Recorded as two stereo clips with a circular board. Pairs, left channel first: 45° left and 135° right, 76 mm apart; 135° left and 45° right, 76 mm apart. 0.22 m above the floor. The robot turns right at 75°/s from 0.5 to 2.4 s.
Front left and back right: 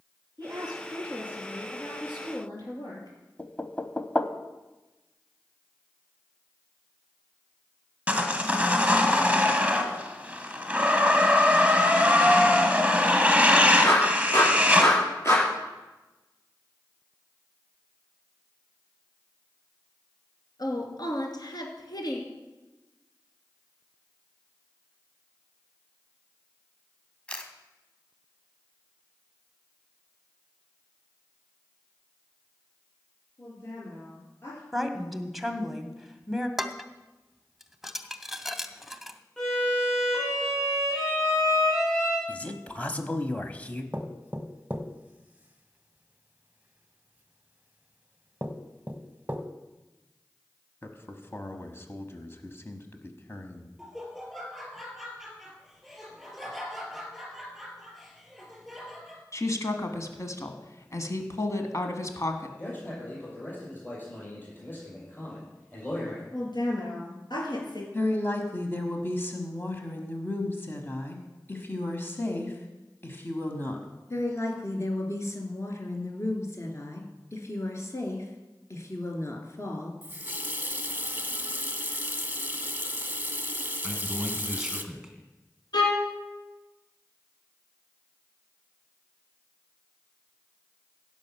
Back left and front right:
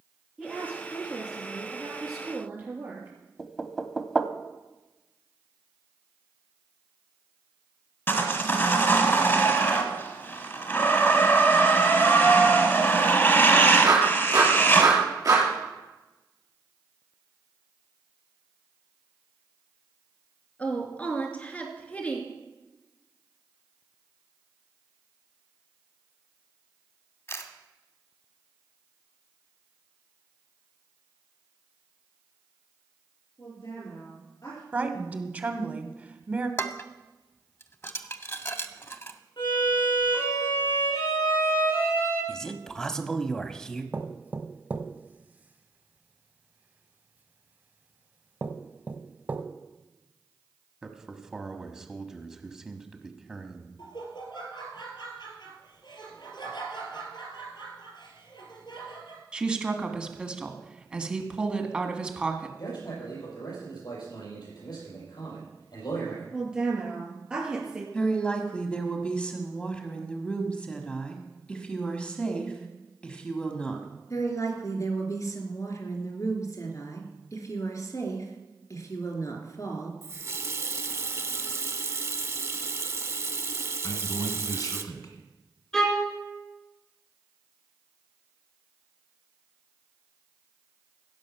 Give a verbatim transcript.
He asked interestedly about her school and her work. Oh, Aunt, have pity! Well, damn it all. I'm frightened and trembling. Mer- Is it possible you are here? Except for faraway soldiers who seemed to be carrying She struck up his pistol as he pulled it out of his pocket. Judge Pepperly put the rest of his wife's money into Temiskaming Common, and Lawyer Mary... Well, damn it all. I can't stay... Very likely there will be some water in the room, said I. If you are safe, if you will not. Very likely there will be some water in the room, said I. If you are safe, if you will not fall. I'm going to this serpent.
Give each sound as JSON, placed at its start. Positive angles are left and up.
{"t": 0.4, "sound": "a woman speaking", "azimuth_deg": -130, "distance_m": 5.5}
{"t": 3.4, "sound": "knocking", "azimuth_deg": 50, "distance_m": 0.8}
{"t": 8.1, "sound": "sawing", "azimuth_deg": 165, "distance_m": 1.4}
{"t": 13.8, "sound": "a clap", "azimuth_deg": -5, "distance_m": 4.0}
{"t": 20.6, "sound": "a woman speaking", "azimuth_deg": 65, "distance_m": 2.5}
{"t": 27.3, "sound": "a camera shutter", "azimuth_deg": 110, "distance_m": 1.2}
{"t": 33.4, "sound": "a woman speaking", "azimuth_deg": 100, "distance_m": 4.0}
{"t": 34.7, "sound": "a woman speaking", "azimuth_deg": -50, "distance_m": 1.1}
{"t": 36.6, "sound": "dishes clattering", "azimuth_deg": 140, "distance_m": 0.7}
{"t": 39.4, "sound": "a violin", "azimuth_deg": 125, "distance_m": 6.5}
{"t": 42.3, "sound": "a man speaking", "azimuth_deg": 65, "distance_m": 1.0}
{"t": 43.9, "sound": "knocking", "azimuth_deg": -85, "distance_m": 0.9}
{"t": 50.8, "sound": "a man speaking", "azimuth_deg": 25, "distance_m": 1.3}
{"t": 53.8, "sound": "laughter", "azimuth_deg": 135, "distance_m": 4.0}
{"t": 59.3, "sound": "a woman speaking", "azimuth_deg": 25, "distance_m": 1.6}
{"t": 62.6, "sound": "a man speaking", "azimuth_deg": 110, "distance_m": 7.0}
{"t": 66.3, "sound": "a woman speaking", "azimuth_deg": 30, "distance_m": 4.5}
{"t": 67.9, "sound": "a woman speaking", "azimuth_deg": 70, "distance_m": 1.4}
{"t": 74.1, "sound": "a woman speaking", "azimuth_deg": 95, "distance_m": 2.5}
{"t": 80.0, "sound": "a running tap", "azimuth_deg": -80, "distance_m": 0.9}
{"t": 83.8, "sound": "a man speaking", "azimuth_deg": 140, "distance_m": 1.9}
{"t": 85.7, "sound": "a violin", "azimuth_deg": 50, "distance_m": 3.5}